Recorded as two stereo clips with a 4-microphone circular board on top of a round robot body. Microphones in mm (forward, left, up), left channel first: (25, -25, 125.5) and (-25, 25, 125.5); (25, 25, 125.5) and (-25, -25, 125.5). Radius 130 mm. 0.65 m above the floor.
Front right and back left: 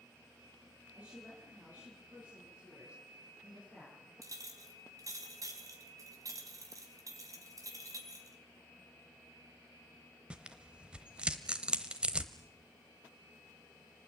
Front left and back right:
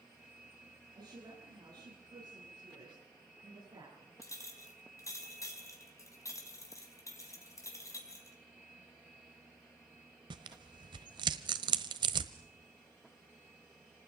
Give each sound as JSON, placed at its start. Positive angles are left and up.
{"t": 0.9, "sound": "a woman speaking", "azimuth_deg": -155, "distance_m": 8.0}
{"t": 4.2, "sound": "a clink", "azimuth_deg": 90, "distance_m": 4.0}
{"t": 10.3, "sound": "tearing paper", "azimuth_deg": -150, "distance_m": 1.0}